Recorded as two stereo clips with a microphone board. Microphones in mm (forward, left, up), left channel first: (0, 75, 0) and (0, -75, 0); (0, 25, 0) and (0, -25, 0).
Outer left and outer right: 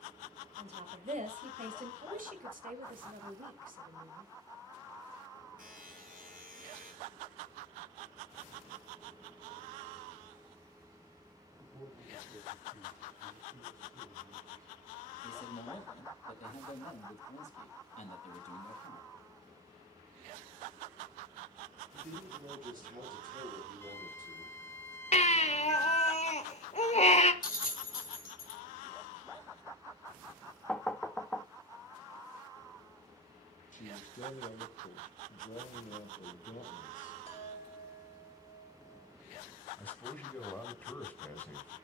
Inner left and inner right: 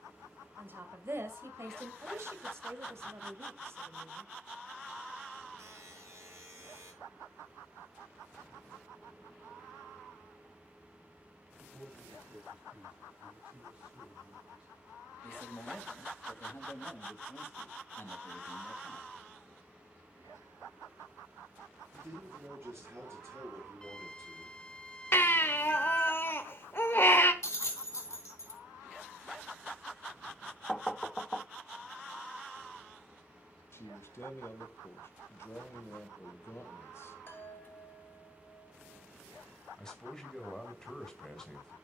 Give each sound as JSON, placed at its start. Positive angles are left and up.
{"t": 0.6, "sound": "a woman speaking", "side_deg": -45, "distance_m": 2.5}
{"t": 2.0, "sound": "a woman speaking", "side_deg": -65, "distance_m": 1.8}
{"t": 5.6, "sound": "a buzzer", "side_deg": -65, "distance_m": 7.0}
{"t": 11.6, "sound": "a man speaking", "side_deg": -25, "distance_m": 4.0}
{"t": 15.2, "sound": "a man speaking", "side_deg": 50, "distance_m": 2.5}
{"t": 21.9, "sound": "a man speaking", "side_deg": -60, "distance_m": 6.5}
{"t": 23.8, "sound": "a flute", "side_deg": 15, "distance_m": 0.7}
{"t": 25.1, "sound": "a baby crying", "side_deg": 50, "distance_m": 1.1}
{"t": 27.4, "sound": "a bell", "side_deg": 75, "distance_m": 2.5}
{"t": 30.7, "sound": "knocking", "side_deg": 5, "distance_m": 0.5}
{"t": 33.7, "sound": "a man speaking", "side_deg": 60, "distance_m": 1.5}
{"t": 37.3, "sound": "a chime", "side_deg": 45, "distance_m": 2.5}
{"t": 39.8, "sound": "a man speaking", "side_deg": 10, "distance_m": 2.0}